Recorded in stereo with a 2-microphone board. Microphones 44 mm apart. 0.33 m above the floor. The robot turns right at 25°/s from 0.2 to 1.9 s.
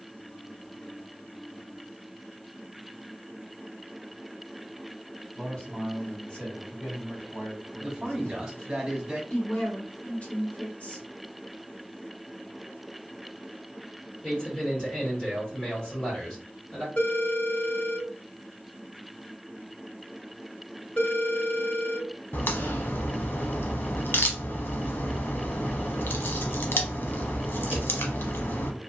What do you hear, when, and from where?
5.4 s a man speaking: 20° left (ahead or behind), 1.7 m
7.8 s a man speaking: 10° right (ahead or behind), 1.2 m
9.3 s a woman speaking: 30° left (ahead or behind), 1.3 m
14.2 s a man speaking: 20° left (ahead or behind), 1.5 m
17.0 s a phone ringing: 40° left (ahead or behind), 0.9 m
22.3 s a crack: 55° left (ahead or behind), 0.6 m
27.7 s a drawer: 10° left (ahead or behind), 1.2 m